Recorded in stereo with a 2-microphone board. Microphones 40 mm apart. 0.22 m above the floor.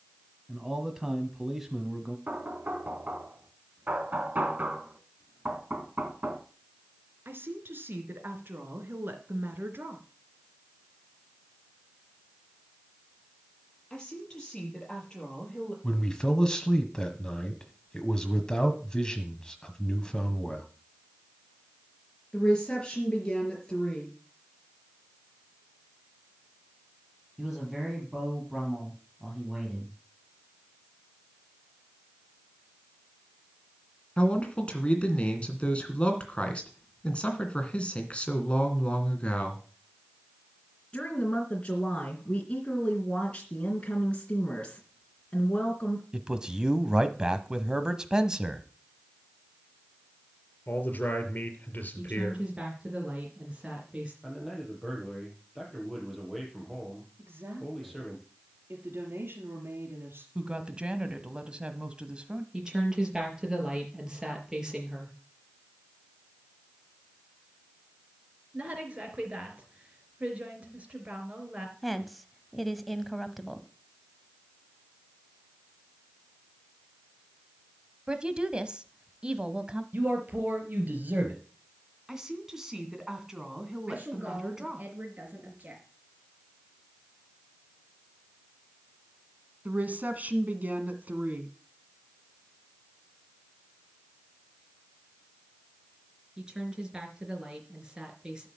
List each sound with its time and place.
0.5 s a man speaking: 10° right (ahead or behind), 1.4 m
2.3 s knocking: 45° right (ahead or behind), 2 m
7.2 s a woman speaking: 65° right (ahead or behind), 2.5 m
13.9 s a woman speaking: 20° left (ahead or behind), 6 m
15.8 s a man speaking: 20° left (ahead or behind), 1.3 m
22.3 s a woman speaking: 20° left (ahead or behind), 4 m
27.4 s a man speaking: 15° right (ahead or behind), 6.5 m
34.2 s a man speaking: 30° left (ahead or behind), 2.5 m
40.9 s a woman speaking: 25° left (ahead or behind), 3 m
46.1 s a man speaking: 20° right (ahead or behind), 1.1 m
50.7 s a man speaking: 45° left (ahead or behind), 3.5 m
52.0 s a woman speaking: 20° right (ahead or behind), 3 m
54.2 s a man speaking: centre (ahead or behind), 5.5 m
57.2 s a woman speaking: 70° right (ahead or behind), 3.5 m
60.4 s a woman speaking: 30° right (ahead or behind), 1.2 m
62.5 s a woman speaking: 20° right (ahead or behind), 4.5 m
68.5 s a woman speaking: 35° right (ahead or behind), 4 m
71.8 s a woman speaking: centre (ahead or behind), 1.0 m
78.1 s a woman speaking: 25° right (ahead or behind), 1.1 m
79.9 s a man speaking: 50° right (ahead or behind), 4 m
82.1 s a woman speaking: 15° right (ahead or behind), 2.5 m
83.9 s a woman speaking: 40° right (ahead or behind), 4 m
89.7 s a woman speaking: 45° right (ahead or behind), 2.0 m
96.4 s a woman speaking: 20° right (ahead or behind), 4 m